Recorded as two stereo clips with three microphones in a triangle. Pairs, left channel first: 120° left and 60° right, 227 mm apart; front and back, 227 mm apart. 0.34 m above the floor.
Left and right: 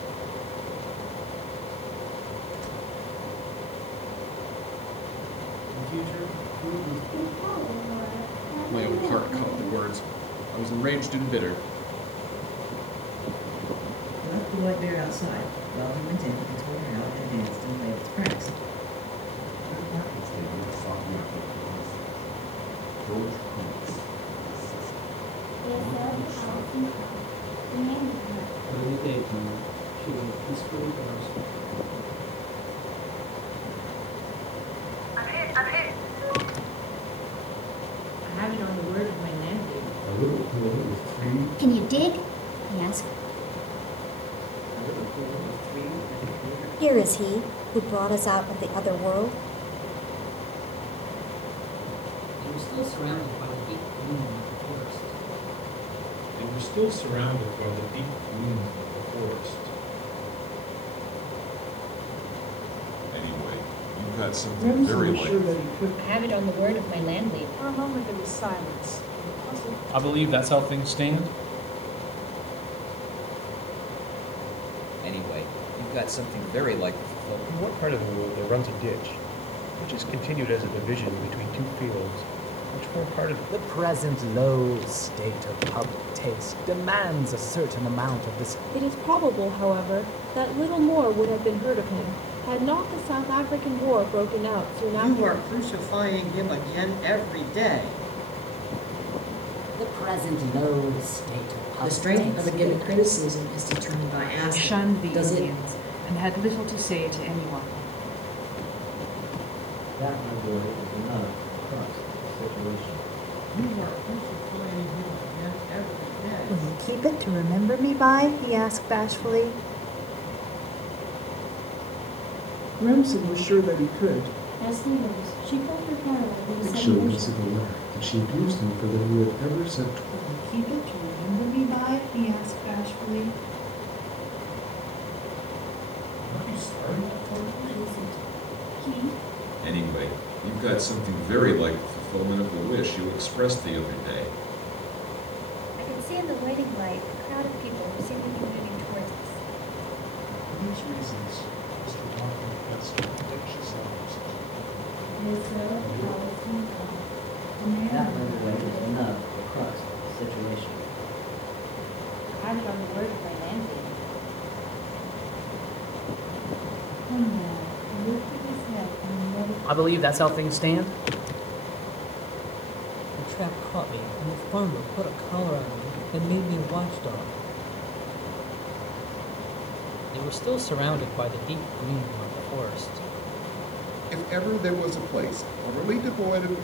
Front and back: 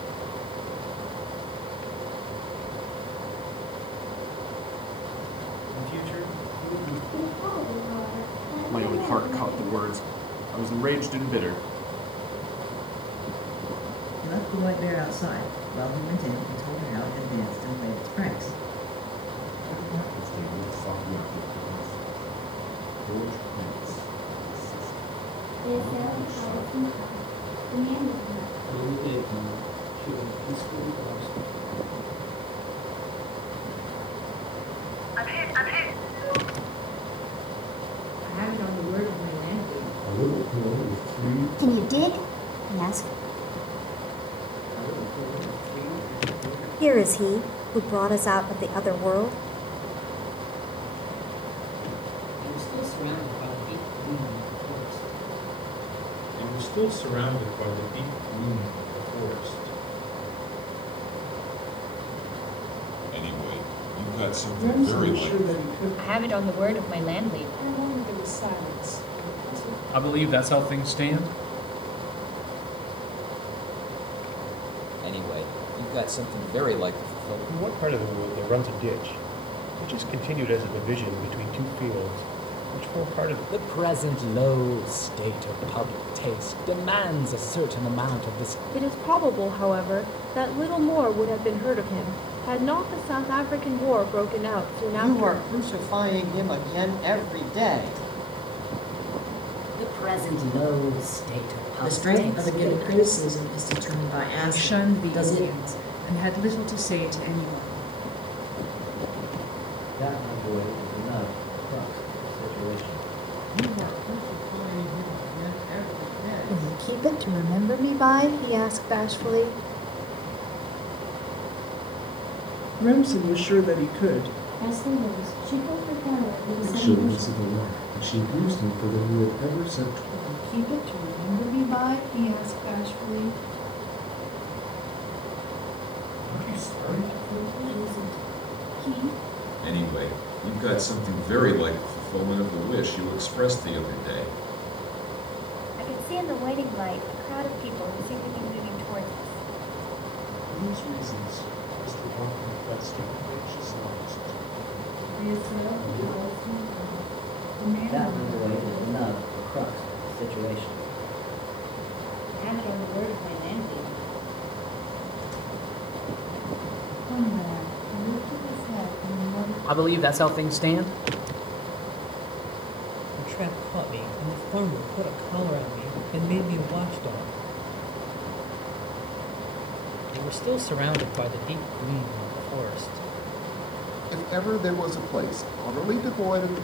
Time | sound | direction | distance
5.7 | a man speaking | 10° left | 4.5 m
7.1 | a woman speaking | 65° left | 3.5 m
8.7 | a man speaking | 105° left | 2 m
14.2 | a man speaking | 10° right | 6 m
19.7 | a man speaking | 60° left | 8.5 m
25.6 | a woman speaking | 130° left | 5.5 m
28.7 | a man speaking | 70° left | 9.5 m
35.2 | a man speaking | 10° left | 4 m
38.2 | a woman speaking | 105° left | 4.5 m
40.0 | a man speaking | 115° left | 6.5 m
41.6 | a woman speaking | 75° left | 2.5 m
44.8 | a man speaking | 20° right | 3 m
46.8 | a woman speaking | 75° left | 1.0 m
52.4 | a man speaking | 55° left | 4.5 m
56.4 | a man speaking | 15° right | 5.5 m
63.1 | a man speaking | 55° left | 2.5 m
64.6 | a woman speaking | 25° left | 6.5 m
66.0 | a woman speaking | 95° right | 1.9 m
67.6 | a woman speaking | 155° right | 2 m
69.9 | a man speaking | 10° right | 1.8 m
75.0 | a man speaking | 125° left | 1.6 m
77.5 | a man speaking | 145° left | 1.2 m
83.5 | a man speaking | 10° right | 0.9 m
88.7 | a woman speaking | 75° right | 1.0 m
94.9 | a man speaking | 115° left | 2.5 m
99.8 | a man speaking | 5° left | 3 m
101.8 | a woman speaking | 20° right | 5 m
104.4 | a woman speaking | 20° left | 2 m
110.0 | a man speaking | 10° left | 7 m
113.5 | a man speaking | 155° left | 2 m
116.5 | a woman speaking | 125° right | 0.9 m
122.8 | a woman speaking | 15° left | 4 m
124.6 | a woman speaking | 105° left | 9 m
126.6 | a man speaking | 35° left | 4 m
130.1 | a woman speaking | 65° left | 4 m
136.2 | a man speaking | 140° left | 7 m
137.6 | a woman speaking | 120° left | 4 m
139.6 | a man speaking | 25° right | 4.5 m
145.8 | a woman speaking | 75° right | 1.9 m
150.5 | a man speaking | 75° left | 7 m
155.2 | a woman speaking | 140° left | 7 m
157.9 | a man speaking | 100° left | 6.5 m
162.3 | a woman speaking | 40° left | 2.5 m
167.1 | a woman speaking | 65° left | 2.0 m
169.7 | a man speaking | 60° left | 1.2 m
173.2 | a man speaking | 170° left | 1.3 m
180.1 | a man speaking | 165° left | 1.1 m
184.1 | a man speaking | 65° right | 1.5 m